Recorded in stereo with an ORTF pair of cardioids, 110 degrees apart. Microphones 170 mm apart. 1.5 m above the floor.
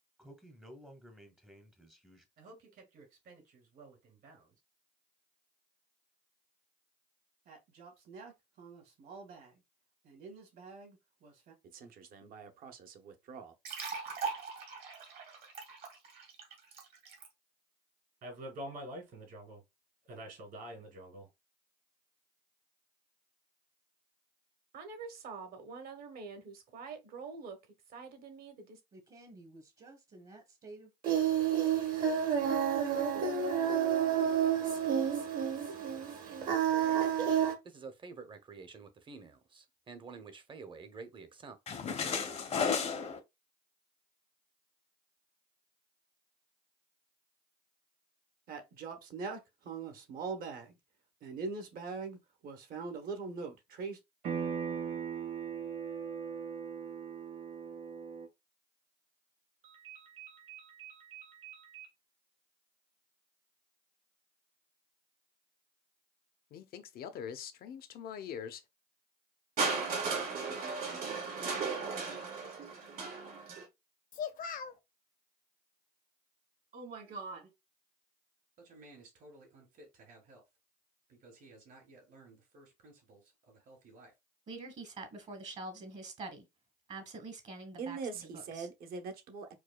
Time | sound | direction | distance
0.2 | a man speaking | 5° right | 0.7 m
2.4 | a man speaking | 65° right | 2.5 m
7.5 | a man speaking | 65° right | 1.9 m
11.6 | a man speaking | 60° right | 0.8 m
13.7 | a splash | 65° right | 1.6 m
18.2 | a man speaking | 65° right | 2.5 m
24.7 | a woman speaking | 65° right | 1.1 m
28.9 | a woman speaking | 40° right | 0.9 m
31.0 | singing | 60° right | 1.1 m
37.6 | a man speaking | 30° right | 0.7 m
41.7 | a splash | 40° left | 0.7 m
48.5 | a man speaking | 60° right | 1.0 m
54.2 | a piano | 65° right | 1.6 m
59.6 | a ringtone | 60° right | 1.8 m
66.5 | a man speaking | 60° left | 0.6 m
69.6 | crushing | 65° right | 2.0 m
74.1 | a child speaking | 55° left | 0.7 m
76.7 | a woman speaking | 65° right | 1.7 m
78.6 | a man speaking | 65° right | 2.5 m
84.5 | a woman speaking | 45° right | 1.1 m
87.8 | a woman speaking | 65° right | 0.9 m